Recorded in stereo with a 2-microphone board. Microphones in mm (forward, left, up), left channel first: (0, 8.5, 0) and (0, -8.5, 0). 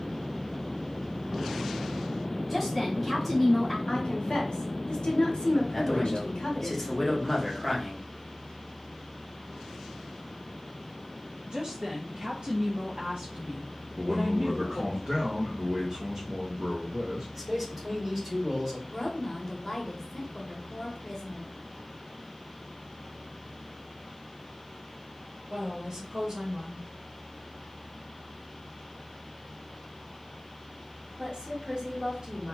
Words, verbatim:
Just then, Captain Nemo... I confess, this did not seem a privilege to be coveted. Sits the widowed mother crying. Just then, Captain Nemo asked me what I knew. When the weather calms down and the waves once more grow west. The space between these two rolls of Rotemon delighted sent for her poor prisoner. Well, I suppose I'm wrong. But Sir Percy loved you much.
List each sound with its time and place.
2.5 s a woman speaking: 5° left (ahead or behind), 1.9 m
3.9 s a woman speaking: 65° left (ahead or behind), 1.5 m
5.7 s a man speaking: 10° left (ahead or behind), 1.2 m
11.5 s a woman speaking: 70° right (ahead or behind), 0.7 m
14.0 s a man speaking: 45° right (ahead or behind), 1.0 m
17.3 s a man speaking: 10° right (ahead or behind), 2 m
18.9 s a woman speaking: 30° left (ahead or behind), 1.2 m
25.5 s a woman speaking: 40° right (ahead or behind), 1.2 m
31.2 s a woman speaking: 65° right (ahead or behind), 1.5 m